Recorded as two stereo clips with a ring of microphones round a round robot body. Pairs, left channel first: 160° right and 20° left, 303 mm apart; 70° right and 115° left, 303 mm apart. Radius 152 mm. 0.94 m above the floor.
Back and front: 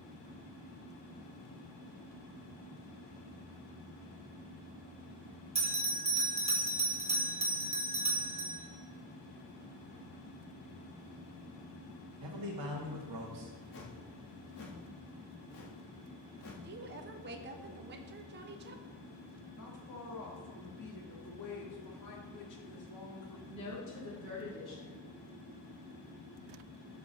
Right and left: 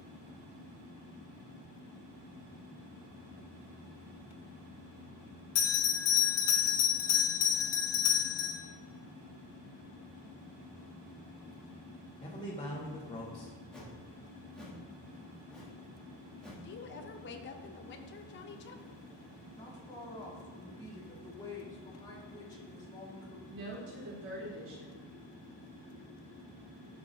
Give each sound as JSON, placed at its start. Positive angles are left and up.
{"t": 5.5, "sound": "a bell", "azimuth_deg": -45, "distance_m": 1.4}
{"t": 12.2, "sound": "a man speaking", "azimuth_deg": 5, "distance_m": 1.1}
{"t": 13.7, "sound": "a whoosh", "azimuth_deg": -155, "distance_m": 2.0}
{"t": 16.6, "sound": "a woman speaking", "azimuth_deg": -25, "distance_m": 0.8}
{"t": 19.6, "sound": "a woman speaking", "azimuth_deg": -145, "distance_m": 2.0}
{"t": 23.5, "sound": "a woman speaking", "azimuth_deg": 135, "distance_m": 3.0}